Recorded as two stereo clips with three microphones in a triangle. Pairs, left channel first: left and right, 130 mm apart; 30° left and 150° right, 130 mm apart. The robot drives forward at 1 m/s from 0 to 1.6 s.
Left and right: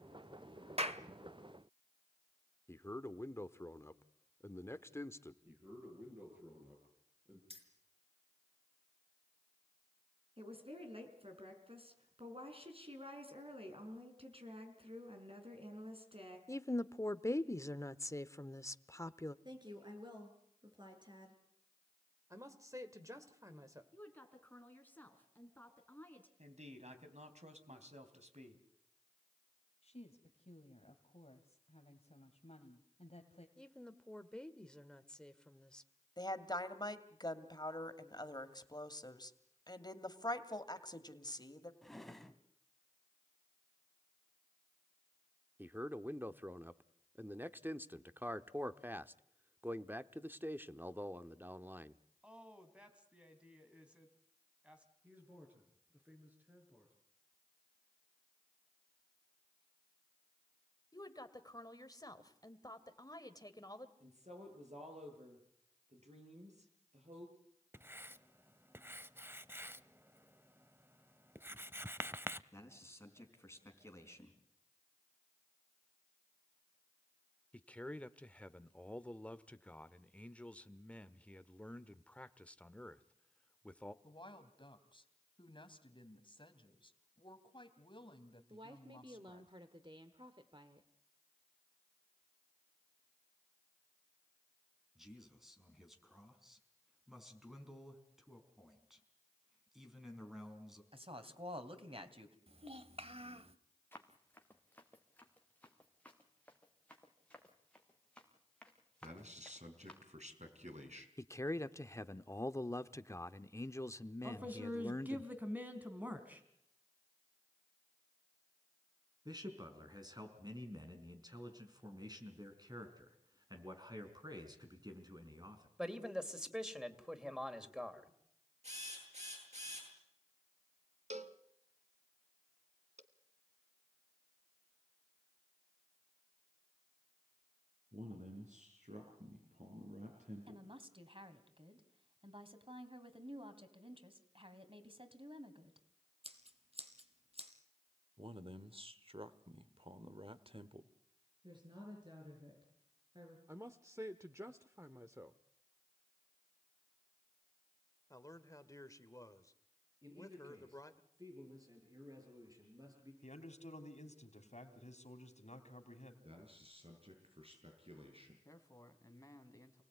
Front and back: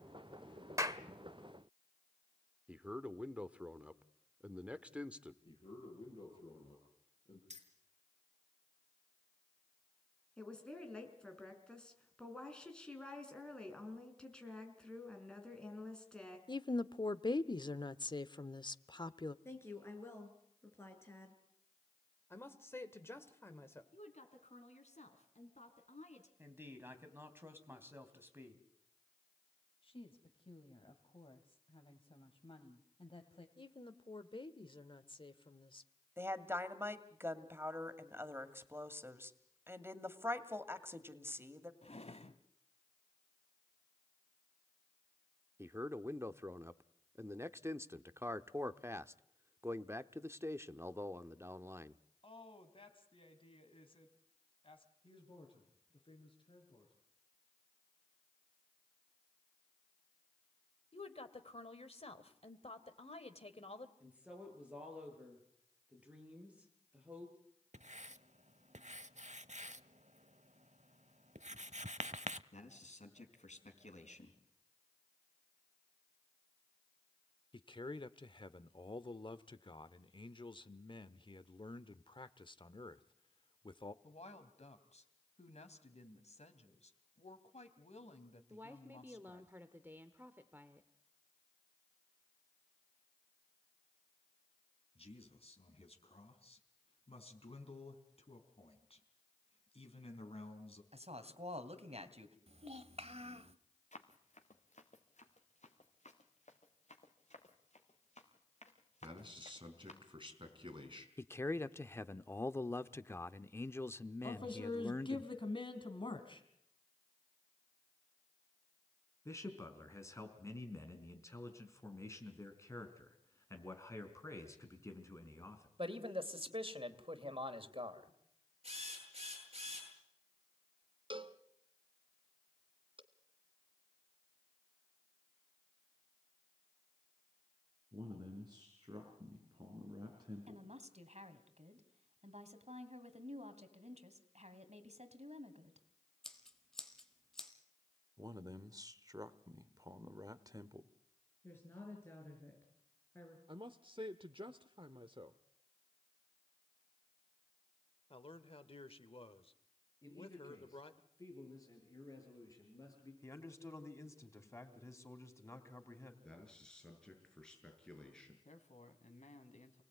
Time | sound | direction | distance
0.8 | a clap | 90° right | 1.4 m
2.7 | a man speaking | 140° left | 1.0 m
5.5 | a man speaking | 15° right | 9.5 m
7.5 | keys jangling | 125° right | 5 m
10.4 | a woman speaking | 50° right | 5.5 m
16.5 | a woman speaking | 45° left | 0.9 m
19.4 | a woman speaking | 40° right | 6.5 m
22.3 | a man speaking | 35° right | 2 m
23.9 | a woman speaking | 15° left | 4 m
26.4 | a man speaking | 80° right | 3.5 m
29.8 | a woman speaking | 70° left | 2.5 m
33.6 | a woman speaking | 10° left | 1.6 m
36.2 | a woman speaking | 140° left | 2 m
41.8 | a drawer | straight ahead | 1.5 m
45.6 | a man speaking | 135° right | 0.8 m
52.2 | a woman speaking | 10° right | 4 m
55.0 | a man speaking | 15° right | 8 m
60.9 | a woman speaking | 40° left | 2.5 m
64.0 | a woman speaking | 70° right | 8 m
67.7 | writing | 160° right | 0.7 m
72.5 | a man speaking | 25° left | 4.5 m
77.5 | a man speaking | 15° left | 1.0 m
84.0 | a woman speaking | 45° left | 3 m
88.5 | a woman speaking | 85° right | 1.3 m
95.0 | a man speaking | straight ahead | 5 m
100.9 | a woman speaking | 125° right | 3 m
102.5 | a child speaking | 125° right | 1.3 m
103.9 | running footsteps | 20° left | 3 m
109.0 | a man speaking | 105° right | 5 m
111.2 | a man speaking | 70° left | 0.8 m
114.2 | a man speaking | 15° right | 3.5 m
119.2 | a man speaking | 35° right | 4.5 m
125.8 | a man speaking | 175° right | 2.5 m
128.6 | a drill | 115° right | 10 m
131.1 | a cowbell | 105° right | 1.4 m
137.9 | a man speaking | 95° right | 5 m
140.5 | a woman speaking | 130° right | 2.5 m
146.2 | scissors | 55° right | 3 m
148.2 | a man speaking | 100° right | 1.2 m
151.4 | a woman speaking | 40° right | 6 m
153.5 | a man speaking | 145° right | 0.9 m
158.1 | a man speaking | 40° left | 1.6 m
160.0 | a man speaking | 30° right | 8 m
163.2 | a man speaking | 95° left | 3.5 m
166.2 | a man speaking | 55° right | 6 m
168.4 | a man speaking | 30° left | 3 m